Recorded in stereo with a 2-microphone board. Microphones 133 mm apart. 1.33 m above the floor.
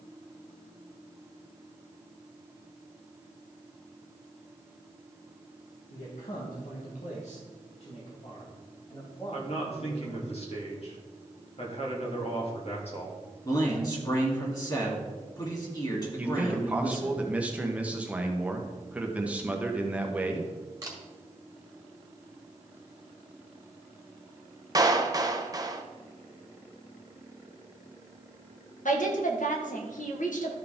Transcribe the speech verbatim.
You get cones put into place to make a farm. And a farm. I'm not thinking of the stage. I've had another offer, that's all. Bland sprang from the saddle, put his ear to the you ground. You think it possible that Mister and Missus Langmore could have been smothered in that way? By dint of advancing, he reached a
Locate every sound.
5.9 s a man speaking: 85° left, 1.6 m; by 10.3 s 25° left (ahead or behind), 2.5 m
9.3 s a man speaking: 50° left (ahead or behind), 1.8 m
13.4 s a man speaking: 30° left (ahead or behind), 3 m
16.2 s a man speaking: 10° right (ahead or behind), 1.1 m
20.8 s a camera shutter: 25° right (ahead or behind), 1.8 m
24.8 s a clap: 30° right (ahead or behind), 0.7 m
28.9 s a woman speaking: 75° left (ahead or behind), 1.5 m